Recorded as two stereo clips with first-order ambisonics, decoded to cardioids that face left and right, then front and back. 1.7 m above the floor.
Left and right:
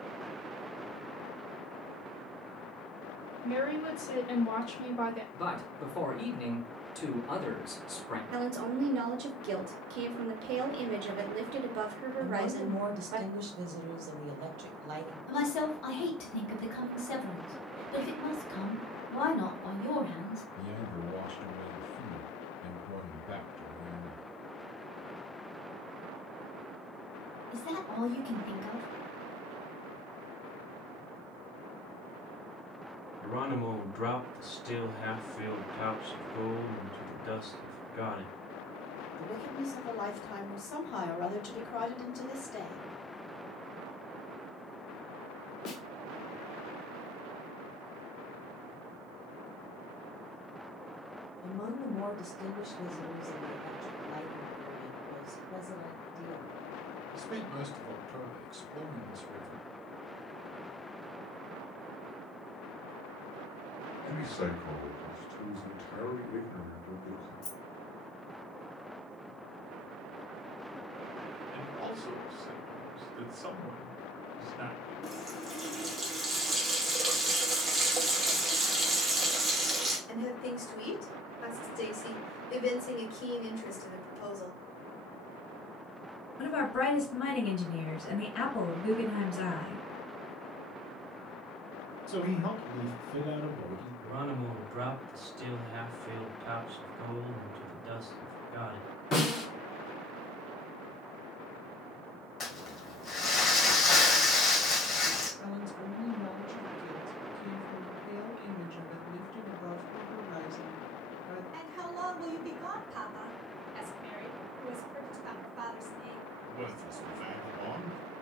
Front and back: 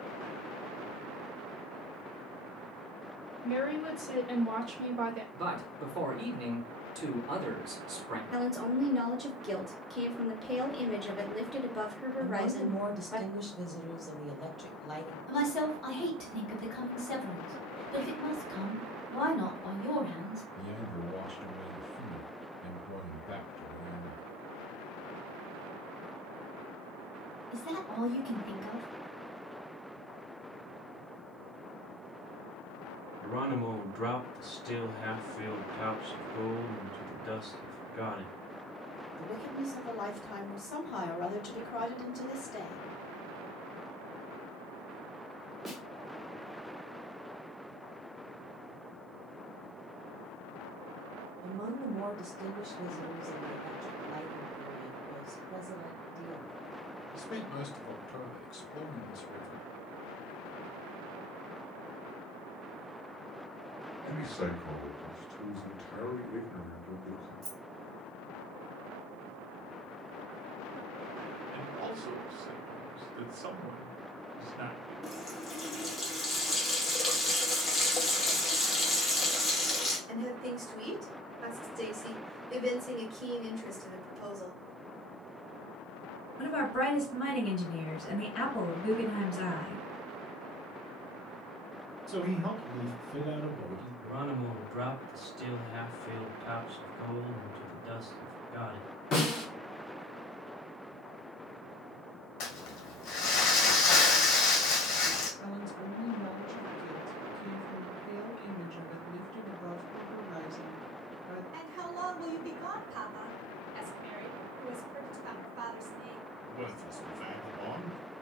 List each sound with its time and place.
3.4 s a woman speaking: 55° left, 1.8 m; by 5.2 s 175° left, 1.1 m
5.3 s a man speaking: 145° left, 0.9 m
8.3 s a woman speaking: 90° right, 0.8 m
12.2 s a woman speaking: 85° right, 0.8 m
15.3 s a woman speaking: 55° left, 1.2 m
20.6 s a man speaking: 105° left, 1.8 m
27.5 s a woman speaking: 70° left, 1.6 m
33.2 s a man speaking: 90° left, 1.8 m
39.2 s a woman speaking: 60° left, 1.7 m
45.6 s a snare drum: 105° left, 0.6 m
51.4 s a woman speaking: 150° left, 0.6 m
57.1 s a man speaking: 20° right, 0.9 m
64.0 s a man speaking: 60° left, 1.2 m
67.4 s keys jangling: 120° left, 1.1 m
71.5 s a man speaking: 160° right, 0.8 m
75.0 s a running tap: 55° right, 0.6 m
80.1 s a woman speaking: 95° left, 1.6 m
86.4 s a woman speaking: 50° left, 1.9 m
92.1 s a man speaking: 110° left, 1.7 m
94.0 s a man speaking: 90° right, 1.0 m
99.1 s a snare drum: 40° left, 1.6 m
102.4 s crumpling: 30° left, 1.0 m
105.4 s a woman speaking: 110° left, 1.3 m
111.5 s a woman speaking: 150° right, 1.3 m
116.5 s a man speaking: 120° right, 1.0 m